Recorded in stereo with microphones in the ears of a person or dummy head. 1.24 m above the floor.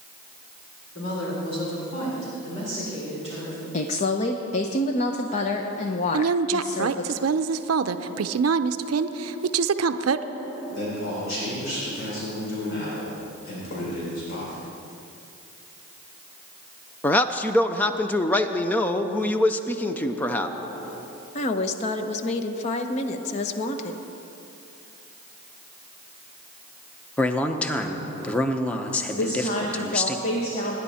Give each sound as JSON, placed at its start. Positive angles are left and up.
{"t": 0.9, "sound": "a woman speaking", "side_deg": 70, "distance_m": 3.0}
{"t": 3.7, "sound": "a woman speaking", "side_deg": 40, "distance_m": 0.8}
{"t": 6.1, "sound": "a woman speaking", "side_deg": -75, "distance_m": 0.6}
{"t": 10.7, "sound": "a man speaking", "side_deg": 70, "distance_m": 3.5}
{"t": 17.0, "sound": "a man speaking", "side_deg": 10, "distance_m": 0.5}
{"t": 21.4, "sound": "a woman speaking", "side_deg": 40, "distance_m": 1.0}
{"t": 27.2, "sound": "a man speaking", "side_deg": 10, "distance_m": 0.9}
{"t": 29.2, "sound": "a woman speaking", "side_deg": 40, "distance_m": 1.2}